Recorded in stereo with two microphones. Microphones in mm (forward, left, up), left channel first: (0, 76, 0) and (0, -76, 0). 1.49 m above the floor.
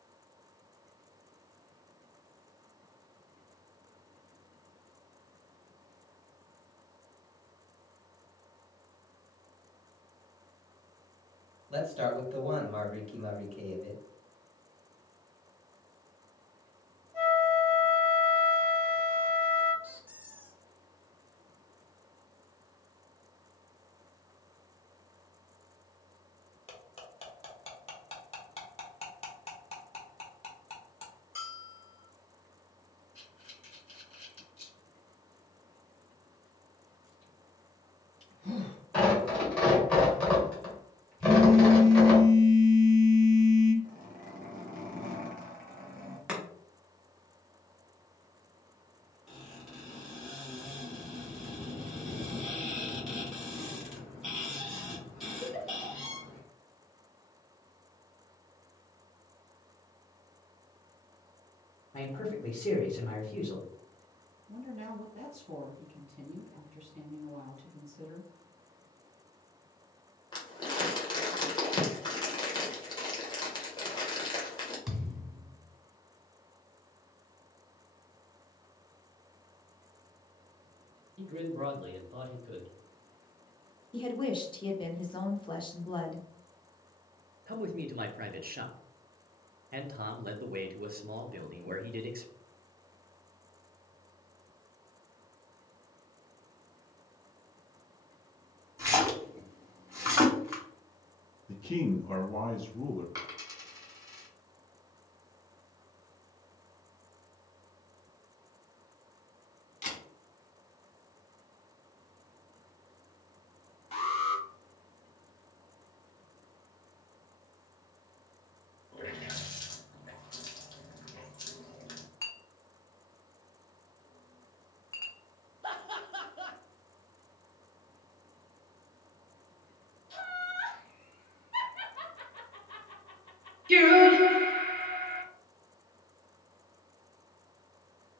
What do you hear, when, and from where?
11.7 s a man speaking: 40° right (ahead or behind), 1.4 m
17.1 s a flute: 10° left (ahead or behind), 1.9 m
19.8 s a squeak: 10° right (ahead or behind), 0.5 m
26.7 s cutlery clinking: 40° left (ahead or behind), 1.0 m
31.4 s a bell: 15° right (ahead or behind), 0.8 m
33.1 s breathing: 45° right (ahead or behind), 1.5 m
38.9 s tearing paper: 5° left (ahead or behind), 1.7 m
41.2 s a phone buzzing: 20° right (ahead or behind), 1.1 m
43.8 s a zipper: 60° right (ahead or behind), 1.0 m
46.3 s chopping: 5° right (ahead or behind), 1.1 m
49.3 s a squeak: centre (ahead or behind), 1.8 m
55.4 s a giggle: 10° left (ahead or behind), 2 m
61.9 s a man speaking: 30° left (ahead or behind), 1.0 m
64.5 s a woman speaking: 45° right (ahead or behind), 1.5 m
70.3 s crumpling: 25° left (ahead or behind), 1.1 m
74.9 s a thud: 5° right (ahead or behind), 1.6 m
81.2 s a man speaking: 35° right (ahead or behind), 1.4 m
83.9 s a woman speaking: 30° left (ahead or behind), 0.7 m
87.5 s a man speaking: 70° right (ahead or behind), 0.5 m
98.8 s a splash: 20° right (ahead or behind), 0.8 m
101.5 s a man speaking: 25° left (ahead or behind), 1.5 m
103.2 s a dropped coin: 20° right (ahead or behind), 0.9 m
109.8 s a camera shutter: 55° left (ahead or behind), 0.9 m
113.9 s an alarm: 40° left (ahead or behind), 0.8 m
118.9 s a running tap: 25° left (ahead or behind), 0.9 m
122.2 s a clink: 20° left (ahead or behind), 0.5 m
125.6 s laughter: 30° right (ahead or behind), 0.5 m
130.1 s laughter: 40° left (ahead or behind), 0.9 m
133.7 s singing: 70° right (ahead or behind), 0.7 m